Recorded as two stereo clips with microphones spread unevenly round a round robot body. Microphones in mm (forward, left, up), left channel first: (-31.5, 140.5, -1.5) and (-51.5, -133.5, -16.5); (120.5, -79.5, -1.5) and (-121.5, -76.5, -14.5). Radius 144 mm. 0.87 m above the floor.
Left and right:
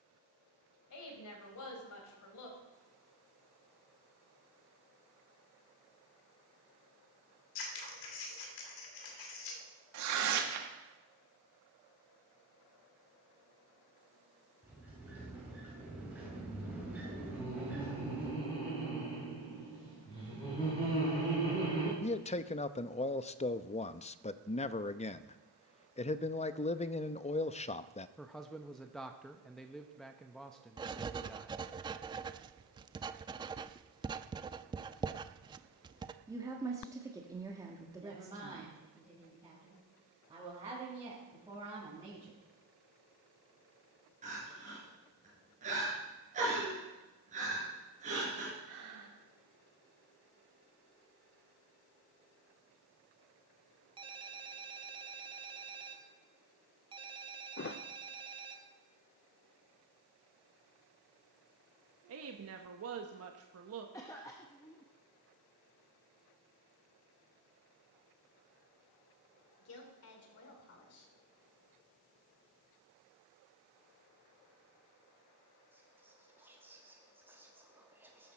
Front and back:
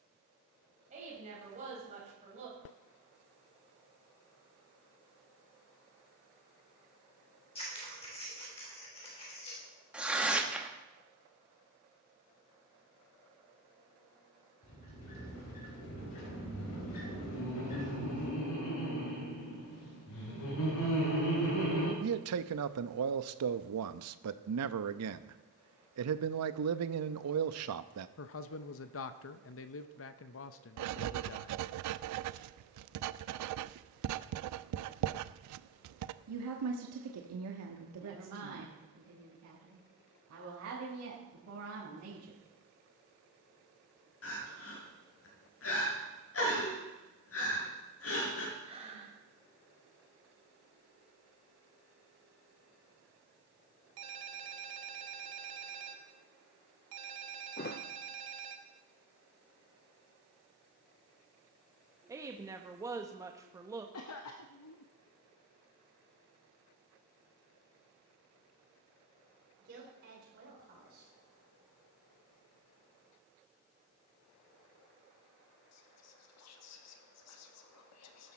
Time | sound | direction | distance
0.9 | a woman speaking | 110° left | 4 m
7.5 | scissors | 70° left | 2.5 m
9.9 | tearing paper | 95° right | 1.7 m
14.6 | a sliding door | 10° right | 3.5 m
17.3 | laughter | 10° left | 7 m
22.0 | a man speaking | 155° left | 0.6 m
28.2 | a man speaking | 5° right | 0.7 m
30.8 | writing | 170° right | 0.5 m
36.3 | a woman speaking | 170° right | 1.4 m
38.0 | a woman speaking | 170° right | 5 m
44.2 | crying | 25° right | 5 m
48.6 | breathing | 115° right | 2.5 m
54.0 | a ringtone | 165° right | 1.5 m
57.6 | a thud | 45° left | 0.6 m
62.1 | a woman speaking | 110° right | 1.1 m
63.9 | a cough | 5° left | 0.9 m
69.6 | a woman speaking | 120° left | 3.5 m
75.7 | whispering | 10° right | 1.4 m